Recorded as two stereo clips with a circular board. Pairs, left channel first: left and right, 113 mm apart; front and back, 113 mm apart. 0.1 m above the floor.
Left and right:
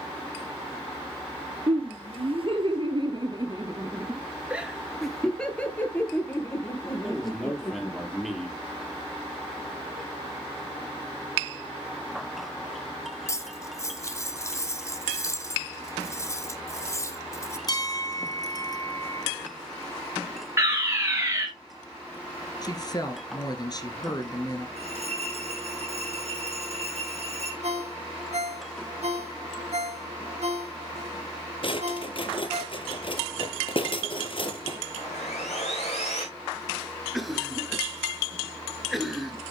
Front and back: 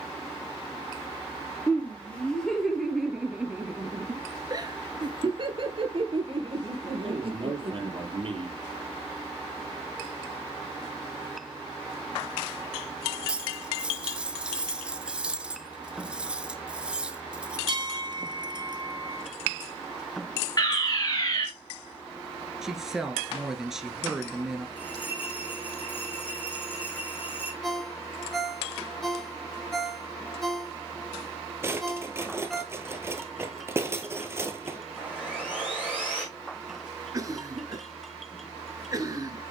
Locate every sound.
1.7 s laughter: 75° right, 2.5 m; by 8.0 s 145° left, 3.5 m
7.0 s a man speaking: 175° left, 2.5 m
13.3 s cutlery clinking: 110° left, 0.7 m
17.7 s a bell: 140° left, 0.8 m
20.6 s a fire alarm: 35° right, 3 m
22.6 s a woman speaking: 95° left, 1.3 m
24.8 s a bell: 75° right, 2.5 m
27.6 s a ringtone: 90° right, 2.0 m
31.6 s a drawer: 115° left, 1.1 m
35.0 s sawing: 100° left, 5 m
37.1 s a cough: straight behind, 1.5 m